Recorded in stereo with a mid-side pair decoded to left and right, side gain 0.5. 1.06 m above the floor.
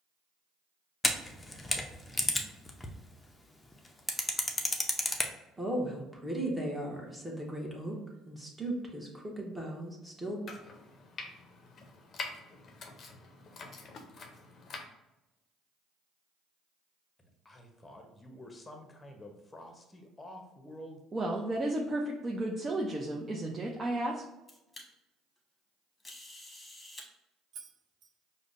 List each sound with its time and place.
1.0 s a camera shutter: 20° left, 0.5 m
5.6 s a woman speaking: 10° right, 1.0 m
10.5 s chopping: 50° left, 0.6 m
13.9 s a splash: 60° left, 0.5 m
17.2 s a man speaking: 20° left, 0.8 m
21.1 s a woman speaking: 25° right, 0.5 m
24.5 s a camera shutter: 25° left, 1.0 m
27.5 s keys jangling: 65° right, 0.7 m